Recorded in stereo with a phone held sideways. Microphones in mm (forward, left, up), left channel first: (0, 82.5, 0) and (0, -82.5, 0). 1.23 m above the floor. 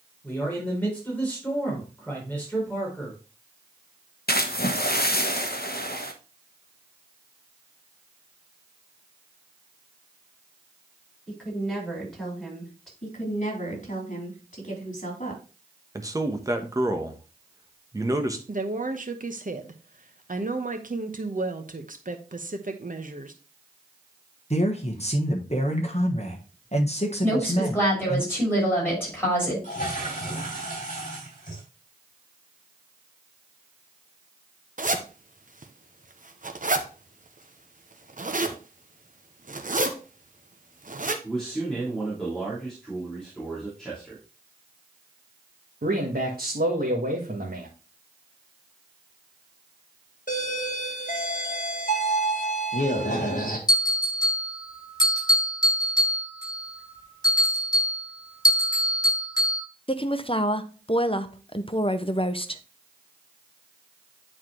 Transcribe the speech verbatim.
"We are in the midst of the storm," cried Mister Parker. He could never tell him. He could never tell him to give himself up. And so with that girl, you noticed... The Warren shook his head. "I know my king too well to expect pacific measures." There he had seen the Baron Conrad and six of his men. Snopes was glad there was too little of it to cause it. He was soon in one of the largest jewelry stores of Chester. Green backed slowly away from the man. Yeah. Thicken with flour, boil up, and pour over the roast.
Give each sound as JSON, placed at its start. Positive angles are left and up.
{"t": 0.2, "sound": "a man speaking", "side_deg": 10, "distance_m": 3.5}
{"t": 4.3, "sound": "a splash", "side_deg": 75, "distance_m": 1.1}
{"t": 11.3, "sound": "a woman speaking", "side_deg": 5, "distance_m": 5.5}
{"t": 13.0, "sound": "a woman speaking", "side_deg": 50, "distance_m": 3.5}
{"t": 15.9, "sound": "a man speaking", "side_deg": -20, "distance_m": 1.1}
{"t": 18.5, "sound": "a woman speaking", "side_deg": -55, "distance_m": 1.1}
{"t": 24.5, "sound": "a man speaking", "side_deg": 40, "distance_m": 1.2}
{"t": 27.2, "sound": "a woman speaking", "side_deg": 15, "distance_m": 6.0}
{"t": 29.6, "sound": "a toilet flushing", "side_deg": 50, "distance_m": 3.0}
{"t": 34.8, "sound": "a zipper", "side_deg": -55, "distance_m": 0.9}
{"t": 41.2, "sound": "a man speaking", "side_deg": 5, "distance_m": 2.5}
{"t": 45.8, "sound": "a man speaking", "side_deg": -65, "distance_m": 1.4}
{"t": 50.3, "sound": "a doorbell", "side_deg": 55, "distance_m": 1.6}
{"t": 53.7, "sound": "a bell", "side_deg": 25, "distance_m": 5.0}
{"t": 59.9, "sound": "a woman speaking", "side_deg": 35, "distance_m": 0.6}